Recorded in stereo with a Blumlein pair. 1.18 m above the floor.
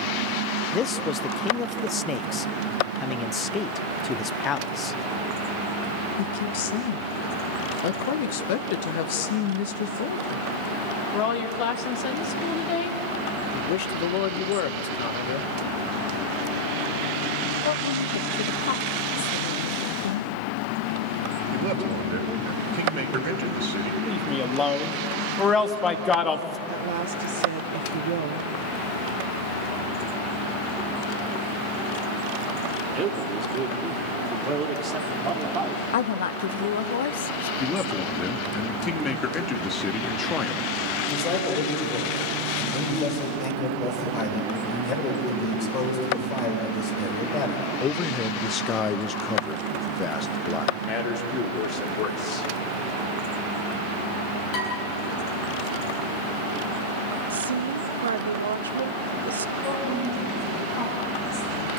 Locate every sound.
0.7 s a man speaking: 25° left, 0.6 m
6.2 s a woman speaking: 55° left, 1.3 m
11.1 s a woman speaking: 45° left, 2 m
13.5 s a man speaking: 50° left, 0.9 m
17.6 s a woman speaking: 65° left, 1.2 m
21.5 s a man speaking: 50° right, 4 m
24.1 s a man speaking: 20° left, 1.9 m
26.7 s a woman speaking: 55° right, 1.0 m
32.9 s a man speaking: 30° right, 2.5 m
35.9 s a woman speaking: 60° left, 1.0 m
37.6 s a man speaking: 25° left, 1.7 m
41.0 s a man speaking: 35° left, 5.5 m
47.8 s a man speaking: 30° left, 0.9 m
50.8 s a man speaking: 35° left, 2.5 m
54.5 s dishes clattering: 40° left, 8 m
57.3 s a woman speaking: 70° right, 0.8 m
59.6 s a woman speaking: 35° left, 7.5 m